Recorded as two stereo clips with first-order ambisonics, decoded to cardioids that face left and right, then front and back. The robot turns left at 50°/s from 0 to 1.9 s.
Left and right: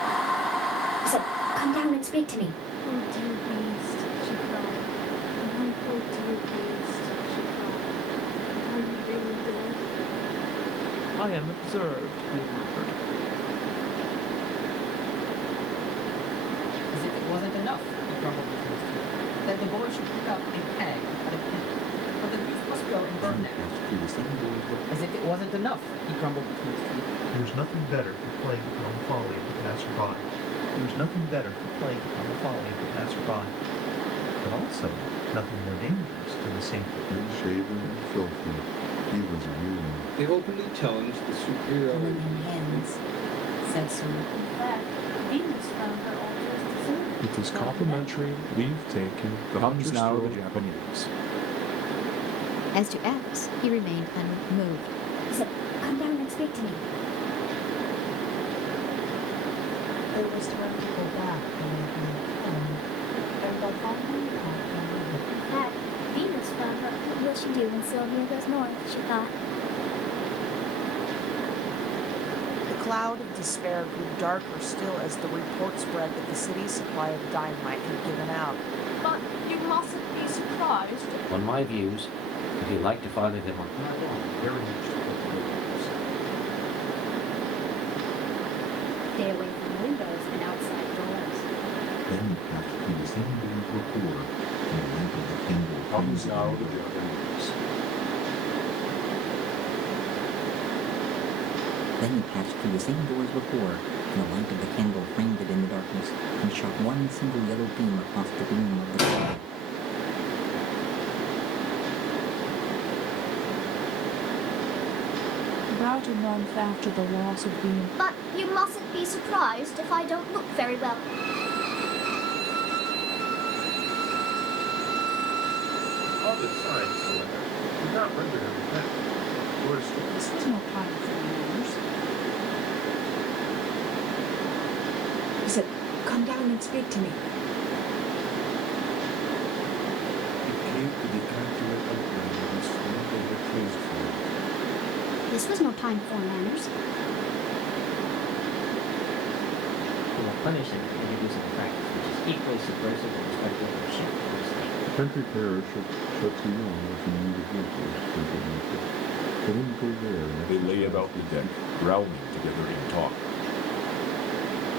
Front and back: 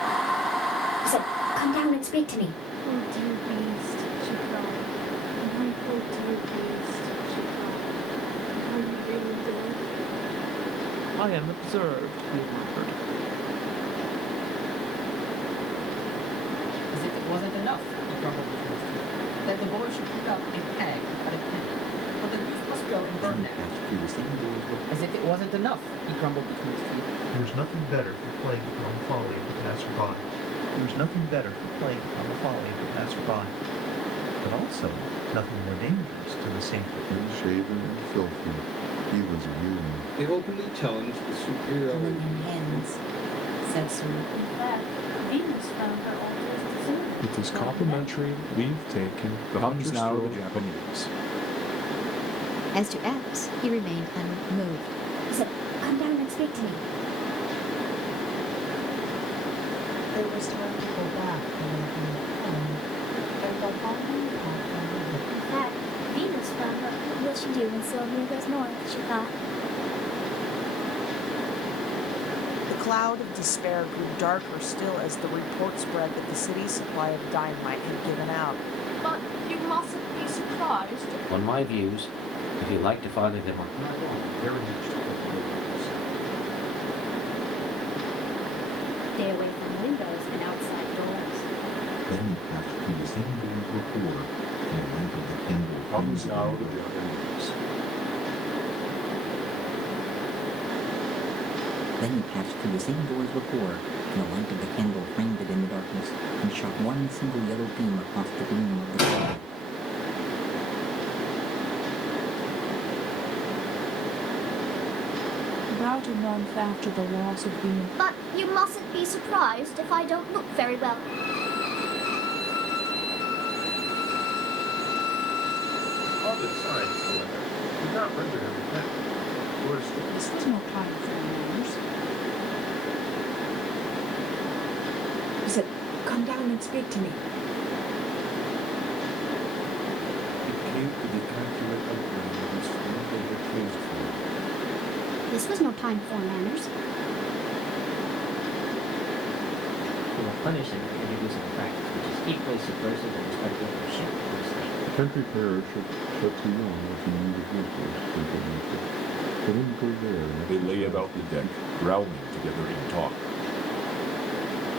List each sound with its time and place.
1.0 s a woman speaking: 35° left, 3 m; by 2.6 s 10° right, 3 m
2.9 s a woman speaking: 170° left, 1.0 m
5.8 s a woman speaking: 125° left, 2.5 m
11.2 s a woman speaking: 170° left, 0.7 m
16.9 s a man speaking: 50° left, 4 m
23.2 s a man speaking: 135° right, 0.9 m
24.9 s a man speaking: 165° left, 0.7 m
27.3 s a man speaking: 55° left, 4 m
30.8 s a man speaking: straight behind, 1.1 m
37.1 s a man speaking: 165° left, 0.7 m
40.2 s a man speaking: 80° right, 1.6 m
41.9 s a woman speaking: 130° left, 1.7 m
44.3 s a woman speaking: 25° right, 2.5 m
47.2 s a man speaking: 20° right, 0.7 m
49.6 s a man speaking: 85° right, 0.6 m
52.7 s a woman speaking: 85° left, 0.5 m
55.3 s a woman speaking: 155° left, 1.2 m
60.1 s a woman speaking: 55° left, 4 m
65.3 s a woman speaking: 80° left, 2.5 m
67.1 s a woman speaking: 80° left, 0.5 m
72.7 s a woman speaking: 5° right, 0.5 m
79.0 s a woman speaking: 90° left, 1.1 m
81.3 s a man speaking: 30° left, 1.5 m
83.8 s a man speaking: 60° left, 2.5 m
89.2 s a woman speaking: 30° right, 1.7 m
92.1 s a man speaking: 40° left, 2.5 m
95.9 s a man speaking: 75° left, 1.8 m
102.0 s a man speaking: 105° right, 0.8 m
109.0 s an explosion: 45° left, 3 m
115.7 s a woman speaking: 115° right, 0.6 m
118.0 s a woman speaking: straight behind, 1.0 m
121.1 s a violin: 10° right, 2.5 m
126.2 s a woman speaking: 70° right, 1.5 m
130.1 s a woman speaking: 20° left, 1.2 m
135.5 s a woman speaking: 130° right, 1.1 m
140.5 s a man speaking: 135° right, 0.9 m
145.3 s a woman speaking: 125° left, 0.5 m
150.2 s a man speaking: 90° left, 1.1 m
154.9 s a man speaking: 160° right, 0.6 m
160.5 s a man speaking: 105° left, 0.9 m